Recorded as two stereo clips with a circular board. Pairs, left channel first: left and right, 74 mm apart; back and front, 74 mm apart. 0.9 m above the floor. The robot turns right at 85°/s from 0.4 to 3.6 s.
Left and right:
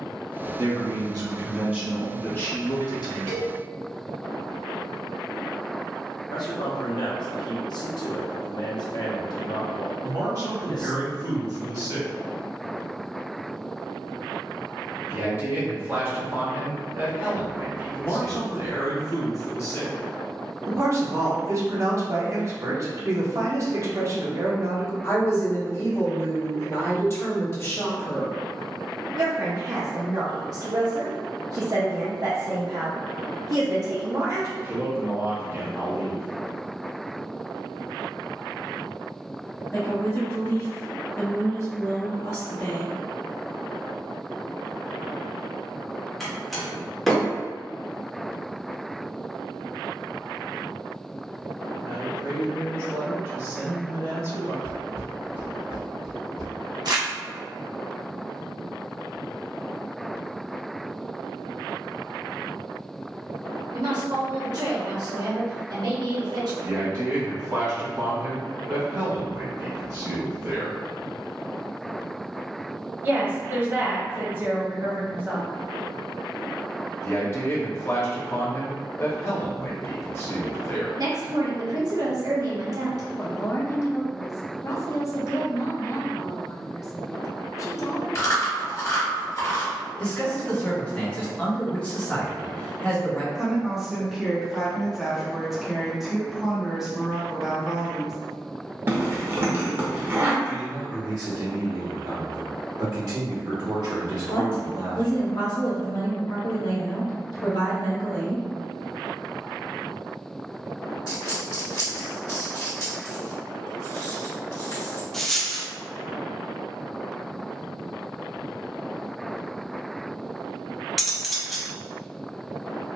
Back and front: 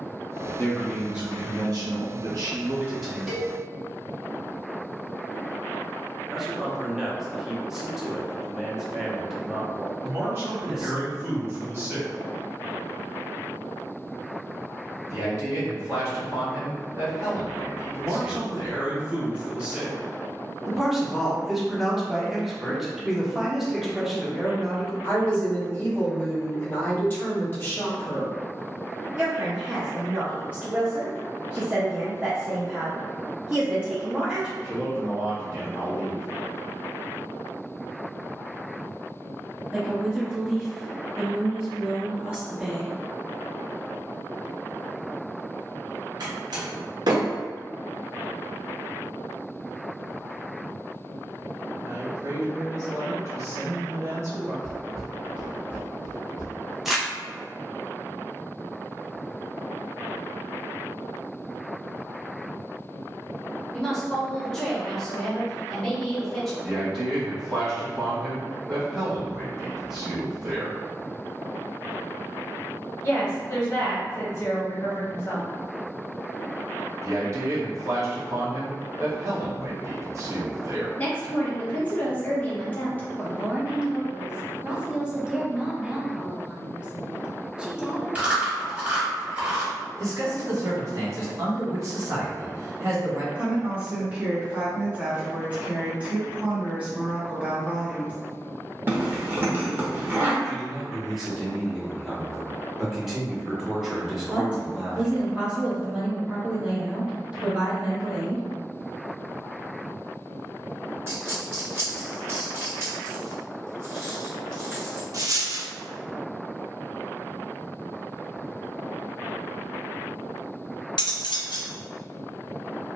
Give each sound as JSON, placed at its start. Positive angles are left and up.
{"t": 0.6, "sound": "a man speaking", "azimuth_deg": -125, "distance_m": 1.0}
{"t": 3.3, "sound": "a cowbell", "azimuth_deg": -85, "distance_m": 1.2}
{"t": 6.3, "sound": "a man speaking", "azimuth_deg": 85, "distance_m": 0.8}
{"t": 10.0, "sound": "a man speaking", "azimuth_deg": -55, "distance_m": 1.5}
{"t": 15.1, "sound": "a man speaking", "azimuth_deg": -40, "distance_m": 1.6}
{"t": 17.9, "sound": "a man speaking", "azimuth_deg": 75, "distance_m": 1.1}
{"t": 20.7, "sound": "a man speaking", "azimuth_deg": -85, "distance_m": 0.8}
{"t": 25.0, "sound": "a woman speaking", "azimuth_deg": 125, "distance_m": 1.0}
{"t": 29.2, "sound": "a woman speaking", "azimuth_deg": -65, "distance_m": 0.6}
{"t": 34.6, "sound": "a man speaking", "azimuth_deg": -45, "distance_m": 1.2}
{"t": 39.7, "sound": "a woman speaking", "azimuth_deg": 70, "distance_m": 1.5}
{"t": 46.2, "sound": "a door slam", "azimuth_deg": 0, "distance_m": 1.0}
{"t": 51.8, "sound": "a man speaking", "azimuth_deg": -45, "distance_m": 1.6}
{"t": 54.6, "sound": "footsteps", "azimuth_deg": -100, "distance_m": 1.1}
{"t": 56.9, "sound": "crumpling", "azimuth_deg": -85, "distance_m": 0.7}
{"t": 63.7, "sound": "a woman speaking", "azimuth_deg": -95, "distance_m": 1.1}
{"t": 66.6, "sound": "a man speaking", "azimuth_deg": -75, "distance_m": 1.2}
{"t": 73.0, "sound": "a woman speaking", "azimuth_deg": -135, "distance_m": 0.8}
{"t": 77.0, "sound": "a man speaking", "azimuth_deg": 40, "distance_m": 0.9}
{"t": 81.0, "sound": "a woman speaking", "azimuth_deg": -115, "distance_m": 1.0}
{"t": 83.2, "sound": "a woman speaking", "azimuth_deg": 75, "distance_m": 0.7}
{"t": 88.2, "sound": "chewing", "azimuth_deg": 65, "distance_m": 1.1}
{"t": 90.0, "sound": "a man speaking", "azimuth_deg": 20, "distance_m": 1.1}
{"t": 93.3, "sound": "a woman speaking", "azimuth_deg": -15, "distance_m": 0.8}
{"t": 98.9, "sound": "a zipper", "azimuth_deg": -45, "distance_m": 0.7}
{"t": 100.5, "sound": "a man speaking", "azimuth_deg": -85, "distance_m": 1.3}
{"t": 104.3, "sound": "a woman speaking", "azimuth_deg": 75, "distance_m": 1.2}
{"t": 111.1, "sound": "a dropped coin", "azimuth_deg": 55, "distance_m": 1.3}
{"t": 115.1, "sound": "a dropped coin", "azimuth_deg": 5, "distance_m": 0.5}
{"t": 121.0, "sound": "cutlery clinking", "azimuth_deg": 175, "distance_m": 0.6}